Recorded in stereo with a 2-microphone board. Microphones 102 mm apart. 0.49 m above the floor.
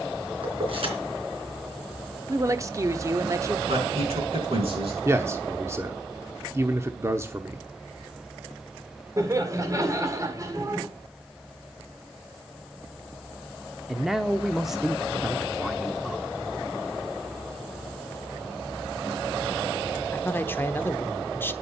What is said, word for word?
We will excuse you and let you. But he took the quinces. Yes, Bobby said, even if it does for me. And now we must think about climbing up. I thought I'd try another one.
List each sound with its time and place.
0.4 s keys jangling: 60° right (ahead or behind), 3.5 m
2.3 s a woman speaking: 30° right (ahead or behind), 0.7 m
3.7 s a man speaking: 70° right (ahead or behind), 6.5 m
5.0 s a man speaking: 25° right (ahead or behind), 1.0 m
9.2 s laughter: 35° right (ahead or behind), 1.7 m
13.9 s a man speaking: 5° right (ahead or behind), 0.7 m
20.1 s a man speaking: 20° left (ahead or behind), 0.9 m